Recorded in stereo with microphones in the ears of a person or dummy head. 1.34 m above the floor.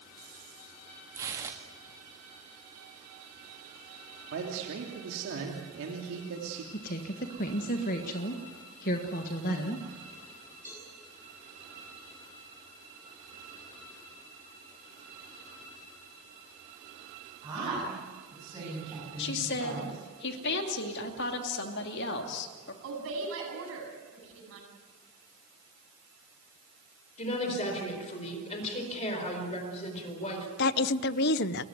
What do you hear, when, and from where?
1.1 s tearing paper: 20° right (ahead or behind), 1.6 m
4.3 s a man speaking: 70° right (ahead or behind), 3 m
6.7 s a woman speaking: 50° left (ahead or behind), 1.6 m
10.7 s a cowbell: 15° left (ahead or behind), 6.5 m
17.4 s a woman speaking: 30° right (ahead or behind), 9 m
19.2 s a woman speaking: 70° left (ahead or behind), 2.5 m
22.8 s a woman speaking: 80° right, 8.5 m
27.2 s a woman speaking: 40° left (ahead or behind), 5 m
30.6 s a woman speaking: 60° left (ahead or behind), 0.8 m